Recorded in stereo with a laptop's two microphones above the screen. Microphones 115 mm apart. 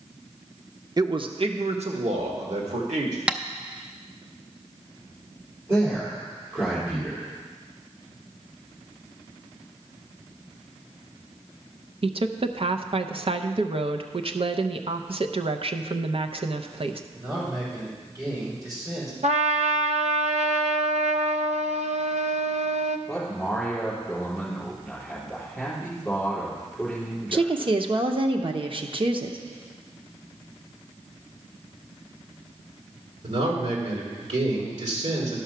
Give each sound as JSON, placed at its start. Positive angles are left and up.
{"t": 1.0, "sound": "a man speaking", "side_deg": -35, "distance_m": 0.7}
{"t": 3.3, "sound": "tapping", "side_deg": -10, "distance_m": 0.5}
{"t": 5.7, "sound": "a man speaking", "side_deg": -25, "distance_m": 2.5}
{"t": 12.0, "sound": "a woman speaking", "side_deg": -55, "distance_m": 0.6}
{"t": 17.1, "sound": "a man speaking", "side_deg": -35, "distance_m": 4.0}
{"t": 19.2, "sound": "a trumpet", "side_deg": -80, "distance_m": 0.6}
{"t": 23.1, "sound": "a man speaking", "side_deg": 0, "distance_m": 3.5}
{"t": 27.3, "sound": "a woman speaking", "side_deg": -50, "distance_m": 0.9}
{"t": 33.2, "sound": "a man speaking", "side_deg": -80, "distance_m": 3.0}